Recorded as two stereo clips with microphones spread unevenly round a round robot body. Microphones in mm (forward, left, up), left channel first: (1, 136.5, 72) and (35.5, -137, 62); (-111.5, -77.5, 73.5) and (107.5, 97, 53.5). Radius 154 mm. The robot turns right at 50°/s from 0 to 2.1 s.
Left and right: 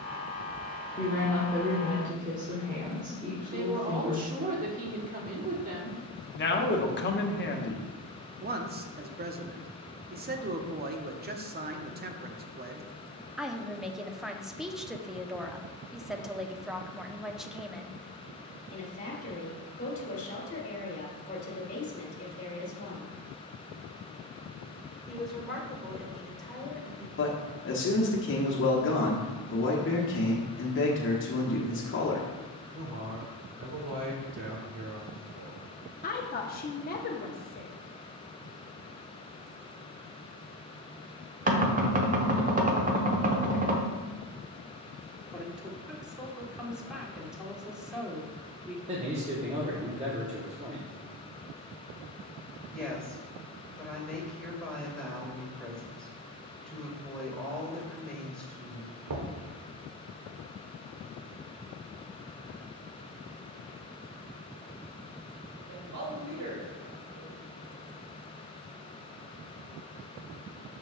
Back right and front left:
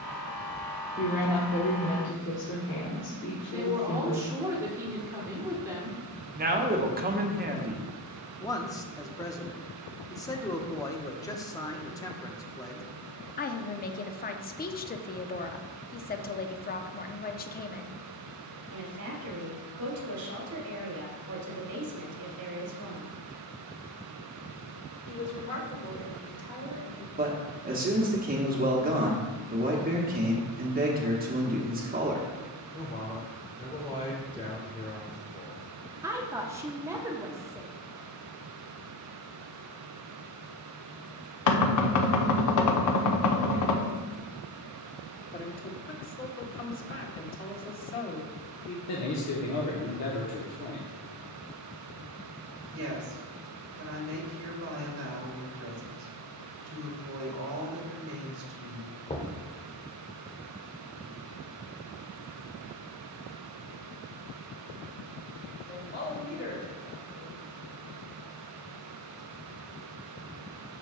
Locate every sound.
1.0 s a woman speaking: 160° left, 2 m; by 4.3 s 140° right, 2 m
3.5 s a woman speaking: 35° right, 1.9 m
6.3 s a man speaking: 70° left, 1.0 m
8.4 s a man speaking: 65° right, 0.9 m
13.4 s a woman speaking: 165° right, 0.7 m
18.7 s a woman speaking: 35° left, 2.5 m
25.1 s a woman speaking: 175° right, 2.5 m
27.2 s a man speaking: 75° left, 1.1 m
32.7 s a man speaking: 75° right, 2 m
36.0 s a woman speaking: 100° left, 0.8 m
41.5 s knocking: 140° right, 0.9 m
45.3 s a woman speaking: 165° right, 1.8 m
48.9 s a man speaking: 145° right, 1.0 m
52.7 s a woman speaking: 10° left, 3 m
59.1 s knocking: 70° right, 1.1 m
65.7 s a man speaking: 85° right, 2 m